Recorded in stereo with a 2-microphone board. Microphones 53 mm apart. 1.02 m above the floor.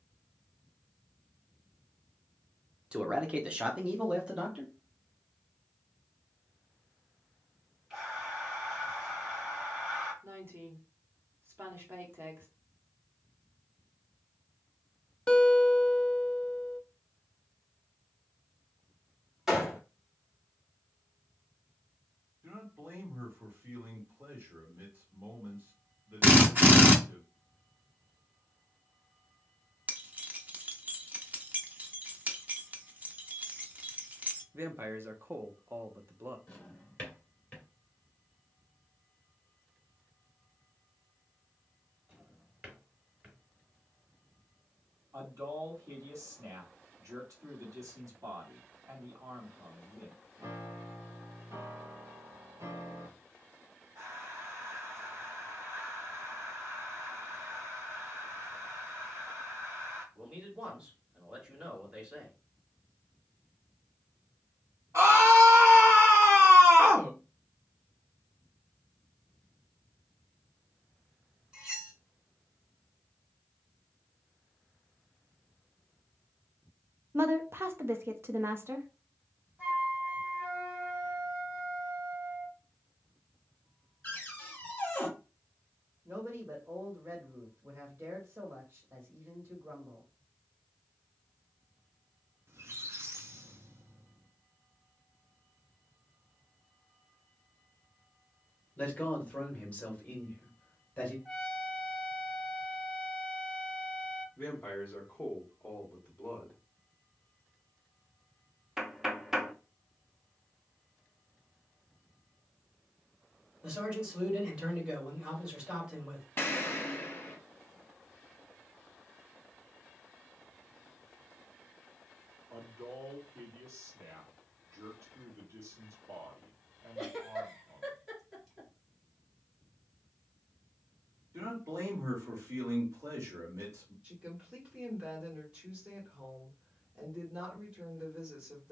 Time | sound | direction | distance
2.9 | a man speaking | 20° right (ahead or behind) | 0.7 m
7.9 | breathing | 10° right (ahead or behind) | 1.7 m
10.2 | a woman speaking | 50° right (ahead or behind) | 1.2 m
15.3 | a guitar | 20° left (ahead or behind) | 0.6 m
19.5 | a gunshot | 5° right (ahead or behind) | 1.5 m
22.4 | a man speaking | 40° right (ahead or behind) | 1.9 m
26.2 | a drill | 40° right (ahead or behind) | 0.8 m
29.9 | keys jangling | 30° right (ahead or behind) | 0.6 m
34.5 | a man speaking | 50° right (ahead or behind) | 0.6 m
36.5 | a drawer | 25° left (ahead or behind) | 1.5 m
42.1 | a drawer | 25° right (ahead or behind) | 1.1 m
45.1 | a man speaking | 85° right | 1.9 m
50.4 | a piano | 60° right (ahead or behind) | 1.3 m
54.0 | breathing | 50° right (ahead or behind) | 1.9 m
60.1 | a man speaking | 20° right (ahead or behind) | 2 m
64.9 | a scream | 75° right (ahead or behind) | 1.6 m
71.5 | cutlery clinking | 20° right (ahead or behind) | 2.5 m
77.1 | a woman speaking | 50° right (ahead or behind) | 0.7 m
79.6 | a flute | 30° right (ahead or behind) | 1.8 m
84.0 | a cupboard door | 30° left (ahead or behind) | 1.6 m
86.0 | a man speaking | 45° right (ahead or behind) | 1.9 m
92.5 | a squeak | 55° right (ahead or behind) | 0.6 m
98.8 | a man speaking | 25° left (ahead or behind) | 1.5 m
101.2 | a trumpet | 15° left (ahead or behind) | 0.5 m
104.4 | a man speaking | 20° left (ahead or behind) | 1.4 m
108.8 | knocking | 10° right (ahead or behind) | 0.7 m
113.6 | a man speaking | 20° right (ahead or behind) | 2 m
116.4 | an explosion | 40° left (ahead or behind) | 1.3 m
122.5 | a man speaking | 75° right (ahead or behind) | 1.8 m
127.0 | a giggle | 5° right (ahead or behind) | 1.5 m
131.3 | a man speaking | 80° right | 1.8 m
134.0 | a woman speaking | 20° right (ahead or behind) | 2 m